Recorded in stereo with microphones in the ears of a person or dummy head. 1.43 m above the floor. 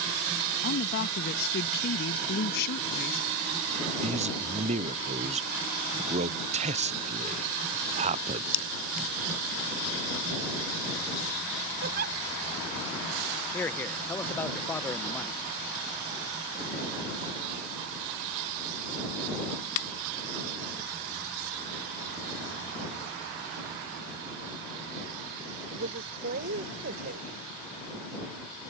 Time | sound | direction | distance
0.6 | a woman speaking | 60° left (ahead or behind) | ?
4.0 | a man speaking | 30° right (ahead or behind) | ?
8.5 | a crack | 85° left | ?
11.8 | a giggle | 50° right (ahead or behind) | ?
13.5 | a man speaking | 15° left (ahead or behind) | ?
19.8 | a ringtone | 50° left (ahead or behind) | ?
25.7 | a woman speaking | 50° right (ahead or behind) | ?